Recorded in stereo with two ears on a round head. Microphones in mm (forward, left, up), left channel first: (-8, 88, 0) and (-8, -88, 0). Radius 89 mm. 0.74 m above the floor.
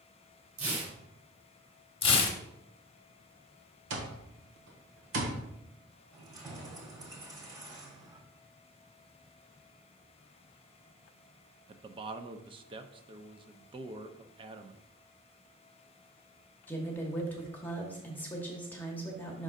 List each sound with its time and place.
0.6 s tearing paper: 35° right (ahead or behind), 3 m
2.0 s tearing paper: 30° left (ahead or behind), 1.0 m
3.9 s an alarm clock: 80° right, 1.4 m
6.1 s keys jangling: 20° right (ahead or behind), 1.6 m
11.7 s a man speaking: 25° right (ahead or behind), 0.5 m
16.7 s a woman speaking: 10° left (ahead or behind), 1.0 m